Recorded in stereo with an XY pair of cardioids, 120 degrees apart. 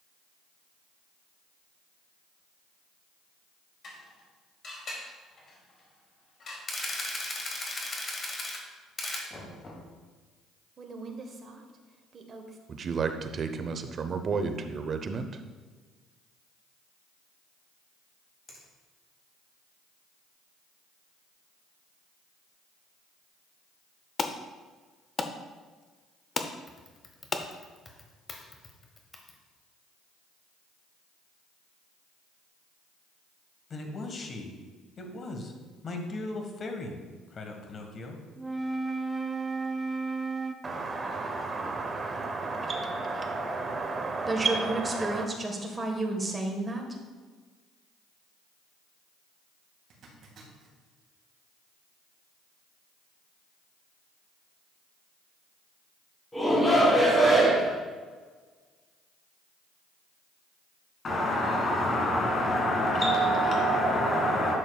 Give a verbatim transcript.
When the wind is soft, the oaks... Would you like to take him as a drummer boy into your regiment? Then it was she. It was. My dear little fairy, cried out Pinocchio. Does your own experience justify you in saying that?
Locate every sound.
3.8 s dishes clattering: 45° left, 2.5 m
6.7 s a camera shutter: 25° left, 1.7 m
9.3 s knocking: 35° left, 2.5 m
10.8 s a woman speaking: 40° right, 1.3 m
12.7 s a man speaking: 40° right, 0.7 m
18.5 s a finger snap: 25° left, 3.5 m
24.2 s an alarm: 30° left, 0.7 m
26.7 s typing on a keyboard: 25° left, 1.2 m
33.7 s a man speaking: 35° left, 1.4 m
38.4 s a flute: 15° right, 0.5 m
40.6 s a doorbell: 25° right, 0.8 m
44.3 s a woman speaking: 20° right, 1.4 m
49.9 s a zipper: 50° right, 2.5 m
56.3 s a shout: 15° left, 3 m
61.0 s a doorbell: 35° left, 1.9 m